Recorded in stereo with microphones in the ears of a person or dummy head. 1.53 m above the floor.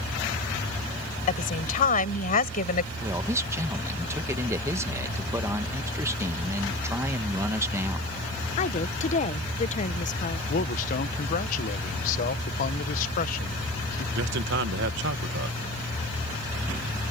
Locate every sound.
1.3 s a woman speaking: 50° left (ahead or behind); by 2.9 s 55° left (ahead or behind)
3.0 s a man speaking: 20° right (ahead or behind)
8.6 s a woman speaking: 45° left (ahead or behind)
10.5 s a man speaking: 45° left (ahead or behind)
14.2 s a man speaking: 65° right (ahead or behind)